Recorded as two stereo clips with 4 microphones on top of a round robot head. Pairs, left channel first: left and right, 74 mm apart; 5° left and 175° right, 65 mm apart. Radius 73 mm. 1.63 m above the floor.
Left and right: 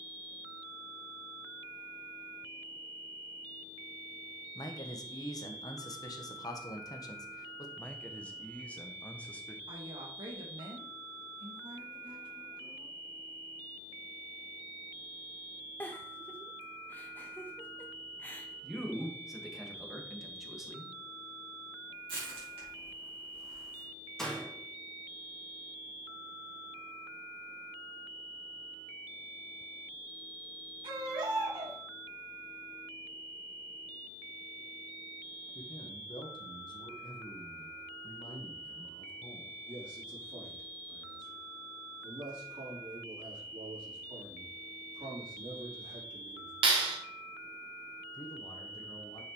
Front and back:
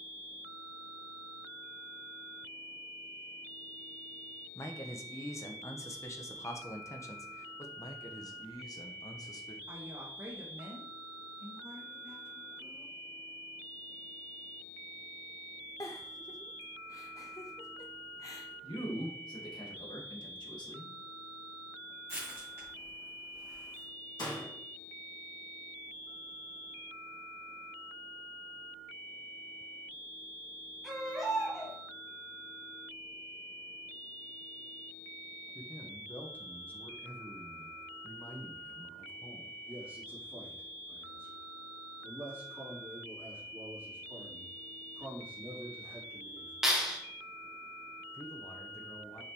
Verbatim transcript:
Mike at his ease and unsuspicious of hostile intentions. With Mike at his ease and unsuspicious. Are you afraid of men? Inquired the patchwork girl. You, said the caterpillar contemptuously. To him, Beltons were ever ringing, reminding him of home. Yes, it's a fight, I answered. Unless Conrad will ask Wallace's pardon, promise never to hector me. Through the water, the girl walked.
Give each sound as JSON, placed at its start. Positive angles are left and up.
{"t": 4.5, "sound": "a man speaking", "azimuth_deg": 50, "distance_m": 1.2}
{"t": 7.8, "sound": "a man speaking", "azimuth_deg": 20, "distance_m": 0.8}
{"t": 9.7, "sound": "a woman speaking", "azimuth_deg": -115, "distance_m": 2.0}
{"t": 15.8, "sound": "a giggle", "azimuth_deg": 30, "distance_m": 0.6}
{"t": 18.6, "sound": "a man speaking", "azimuth_deg": -5, "distance_m": 1.8}
{"t": 22.1, "sound": "crushing", "azimuth_deg": -110, "distance_m": 3.0}
{"t": 24.2, "sound": "a door slam", "azimuth_deg": 5, "distance_m": 3.0}
{"t": 30.8, "sound": "a baby crying", "azimuth_deg": -80, "distance_m": 3.0}
{"t": 35.5, "sound": "a man speaking", "azimuth_deg": 70, "distance_m": 1.4}
{"t": 39.7, "sound": "a man speaking", "azimuth_deg": -110, "distance_m": 4.0}
{"t": 46.6, "sound": "a clap", "azimuth_deg": -90, "distance_m": 1.3}
{"t": 48.1, "sound": "a man speaking", "azimuth_deg": 60, "distance_m": 0.9}